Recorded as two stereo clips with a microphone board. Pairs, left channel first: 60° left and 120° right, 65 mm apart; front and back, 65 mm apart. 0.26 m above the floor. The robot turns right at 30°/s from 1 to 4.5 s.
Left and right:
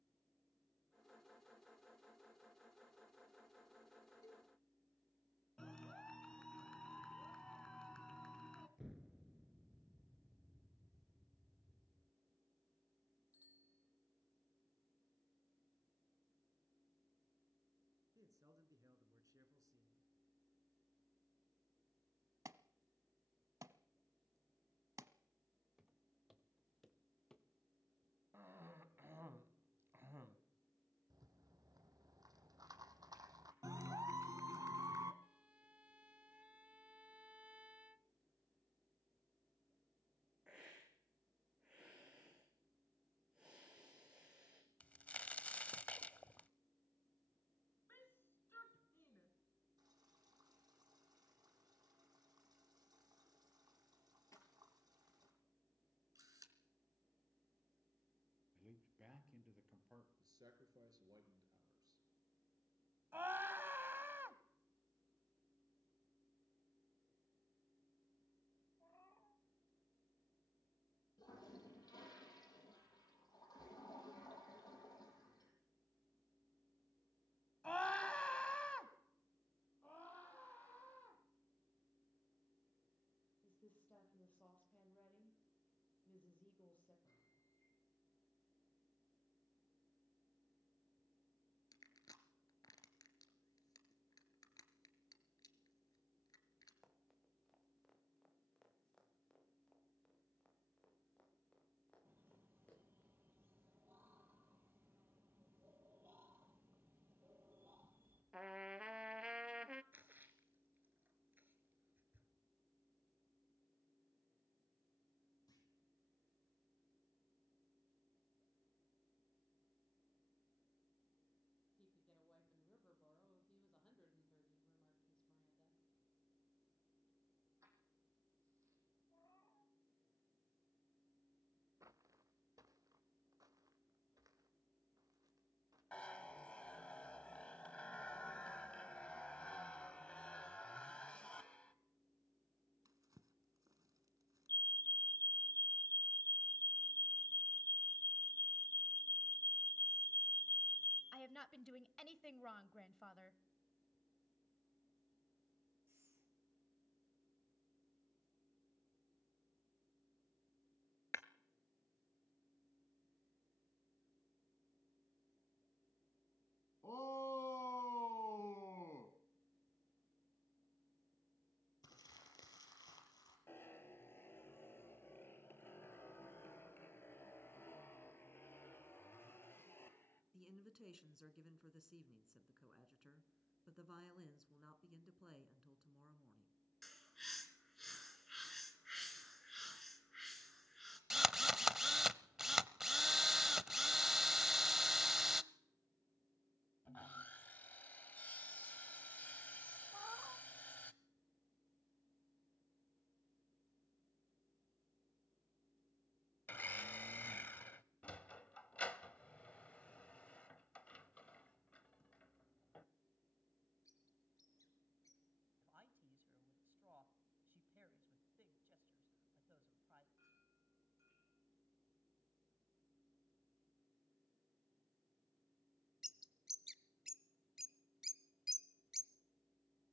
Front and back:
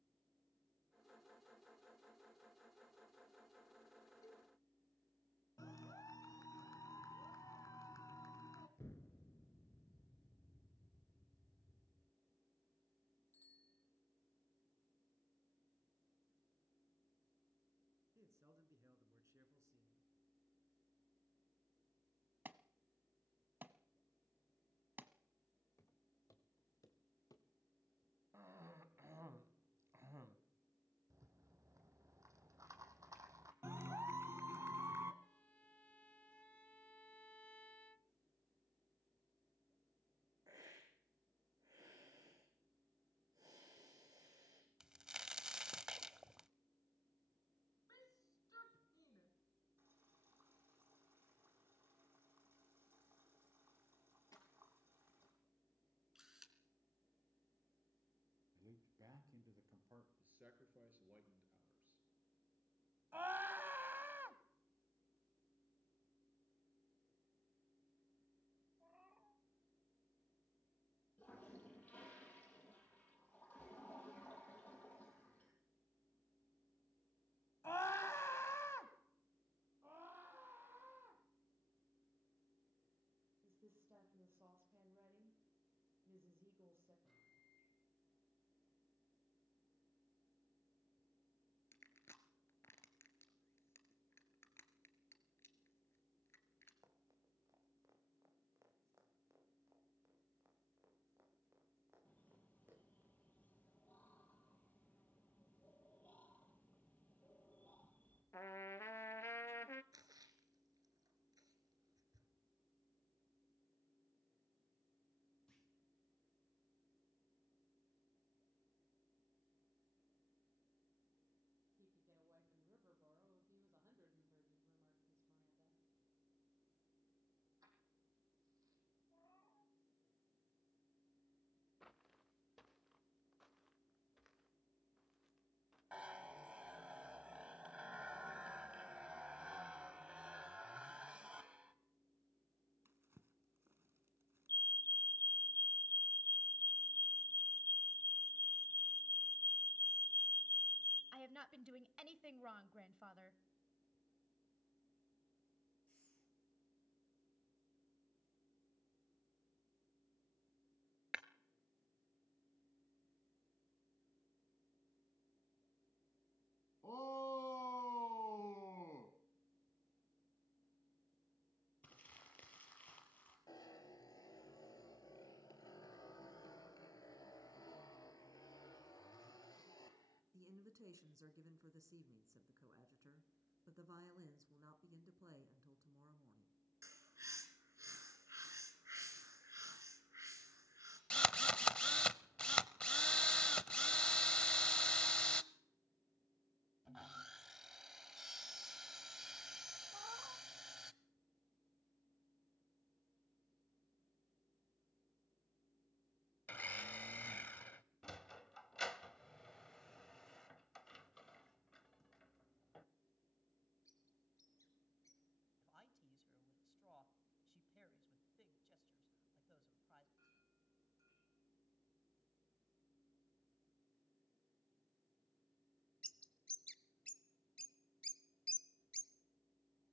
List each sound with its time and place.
4.2 s a cowbell: 30° left, 1.0 m; by 4.5 s 35° left, 1.0 m
5.6 s a clap: 15° right, 1.9 m
8.8 s an explosion: 40° right, 0.6 m
13.3 s a bicycle bell: 55° right, 6 m
18.1 s a man speaking: 145° right, 4 m
22.4 s an alarm: 130° right, 1.1 m
25.8 s footsteps: 40° right, 3 m; by 27.5 s 15° right, 2 m
28.3 s a cough: 155° right, 2 m
31.1 s a rattle: 140° right, 1.6 m
33.6 s a clap: 140° right, 2.0 m
35.2 s a violin: 60° right, 0.7 m
40.5 s a hiss: 165° left, 7.5 m
44.8 s a crack: 110° left, 0.6 m
47.9 s a shout: 5° left, 4 m
49.8 s boiling: 125° right, 7 m
54.3 s keys jangling: 25° left, 4.5 m
56.1 s a camera shutter: 95° right, 4 m
58.5 s a man speaking: 160° left, 4 m
60.2 s a man speaking: 115° right, 6 m
63.1 s a scream: 150° right, 1.7 m
68.8 s a cat meowing: 105° left, 1.8 m
71.2 s a toilet flushing: 65° left, 8.5 m
77.6 s a scream: 5° right, 1.7 m
79.8 s a scream: 125° left, 9.5 m
83.4 s a woman speaking: 130° left, 8.5 m
87.0 s a microwave: 90° left, 8 m
91.7 s crushing: 50° left, 2 m
96.8 s running footsteps: 155° left, 4.5 m; by 103.0 s 130° left, 13 m
102.0 s laughter: 65° right, 6 m
108.3 s a trumpet: 45° right, 0.7 m
109.9 s a splash: straight behind, 2.5 m
115.5 s a clunk: 80° left, 8 m
121.8 s a woman speaking: 135° left, 8 m
127.6 s keys jangling: 160° right, 7.5 m
129.1 s a cat meowing: 30° left, 2 m
131.8 s footsteps: 85° right, 1.0 m; by 135.8 s 95° right, 4 m
135.9 s a zipper: 120° left, 2.0 m
142.8 s a drawer: 135° right, 1.3 m
144.5 s a fire alarm: 30° left, 2.5 m
151.1 s a woman speaking: 135° left, 0.9 m
155.9 s breathing: 65° right, 3.5 m
161.1 s breaking glass: 105° left, 1.0 m
166.8 s a shout: 30° left, 2.0 m
171.8 s crumpling: 65° left, 4.5 m
173.5 s a zipper: 5° left, 1.3 m
180.3 s a woman speaking: 160° left, 2.5 m
186.8 s a bird: 150° left, 2.5 m
191.1 s a drill: 45° right, 0.7 m
196.8 s sawing: 105° left, 0.8 m
199.9 s a cat meowing: 160° left, 2 m
206.5 s a blender: 35° left, 0.7 m
208.0 s a sliding door: 75° left, 0.7 m
213.8 s a bird: 30° left, 3.5 m
215.6 s a man speaking: 95° right, 1.5 m
220.2 s a clink: 160° right, 9 m
226.0 s a bird: 50° right, 0.8 m